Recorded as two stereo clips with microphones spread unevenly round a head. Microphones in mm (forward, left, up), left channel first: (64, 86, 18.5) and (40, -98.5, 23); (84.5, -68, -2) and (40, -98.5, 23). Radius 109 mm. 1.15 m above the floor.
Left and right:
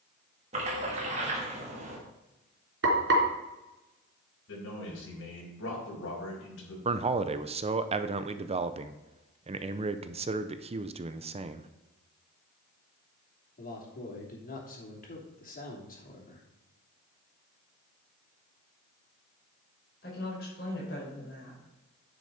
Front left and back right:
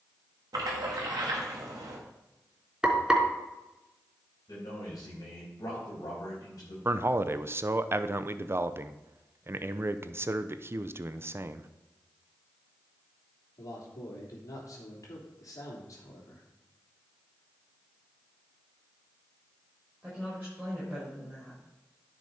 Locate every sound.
0.5 s a splash: 160° right, 1.6 m
2.8 s frying: 80° right, 3.5 m
4.5 s a man speaking: 85° left, 4.5 m
6.8 s a man speaking: 90° right, 0.6 m
13.6 s a man speaking: 40° left, 3 m
20.0 s a woman speaking: 130° left, 5 m